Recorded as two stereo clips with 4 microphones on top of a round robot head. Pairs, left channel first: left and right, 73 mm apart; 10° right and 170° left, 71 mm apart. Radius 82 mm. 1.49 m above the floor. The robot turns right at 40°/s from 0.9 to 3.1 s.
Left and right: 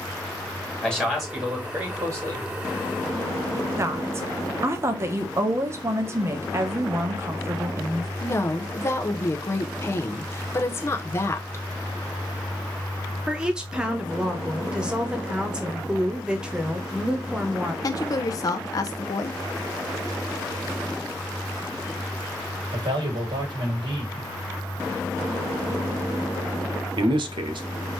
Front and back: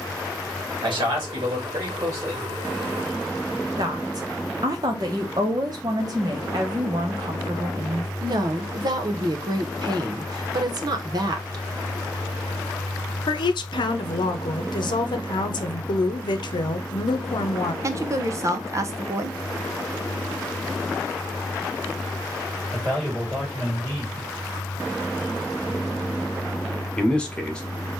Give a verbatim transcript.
I shall ask you to look very closely. That. I thought that you always wanted to make everyone comfortable in your food. No, that would be a great pain, but it's not that. For each pound of logwood, dissolve an ounce of blue vitriol in lukewarm water. Can't you go yourself? Asked the boy. A valuable document indeed. In this case,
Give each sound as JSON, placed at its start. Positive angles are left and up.
{"t": 0.8, "sound": "a man speaking", "azimuth_deg": 170, "distance_m": 2.5}
{"t": 3.8, "sound": "a woman speaking", "azimuth_deg": -140, "distance_m": 0.8}
{"t": 8.2, "sound": "a woman speaking", "azimuth_deg": 145, "distance_m": 0.7}
{"t": 13.3, "sound": "a woman speaking", "azimuth_deg": -10, "distance_m": 0.7}
{"t": 17.8, "sound": "a woman speaking", "azimuth_deg": 125, "distance_m": 0.6}
{"t": 22.7, "sound": "a man speaking", "azimuth_deg": -105, "distance_m": 3.0}
{"t": 27.0, "sound": "a man speaking", "azimuth_deg": -90, "distance_m": 1.0}